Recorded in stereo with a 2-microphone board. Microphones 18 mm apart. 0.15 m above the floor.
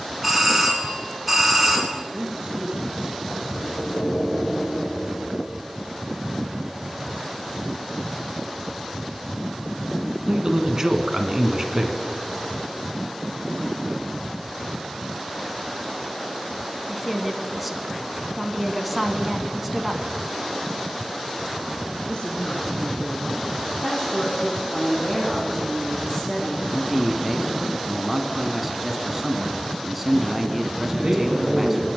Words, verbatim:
Leave a little joke on the English pig. I fear they will be sorry. Don Diego sighed again and stood up. This is not usual. Patchwork looks by a rare opportunity to study. Indeed, eh? And the modify my suggestion somewhat and send the idea to the rest of the table to the classroom.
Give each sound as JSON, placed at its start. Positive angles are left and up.
{"t": 0.2, "sound": "a doorbell", "side_deg": -10, "distance_m": 2.5}
{"t": 1.9, "sound": "a man speaking", "side_deg": -40, "distance_m": 3.0}
{"t": 3.5, "sound": "knocking", "side_deg": 65, "distance_m": 5.0}
{"t": 10.3, "sound": "a man speaking", "side_deg": -30, "distance_m": 1.2}
{"t": 16.9, "sound": "a woman speaking", "side_deg": -5, "distance_m": 1.1}
{"t": 22.1, "sound": "a woman speaking", "side_deg": 50, "distance_m": 1.9}
{"t": 23.8, "sound": "a woman speaking", "side_deg": 15, "distance_m": 6.0}
{"t": 26.7, "sound": "a man speaking", "side_deg": -15, "distance_m": 1.0}
{"t": 31.0, "sound": "a man speaking", "side_deg": -40, "distance_m": 2.5}